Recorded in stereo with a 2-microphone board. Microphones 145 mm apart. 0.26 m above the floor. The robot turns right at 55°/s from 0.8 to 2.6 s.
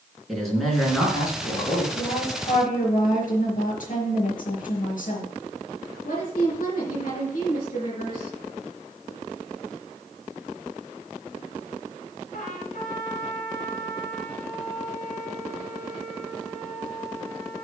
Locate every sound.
0.3 s a man speaking: straight ahead, 3.5 m; by 1.9 s 60° left, 3.5 m
1.9 s a woman speaking: 40° left, 5 m; by 5.3 s 75° left, 5 m
6.0 s a woman speaking: 70° left (ahead or behind), 4 m
12.3 s a trumpet: 70° left (ahead or behind), 5 m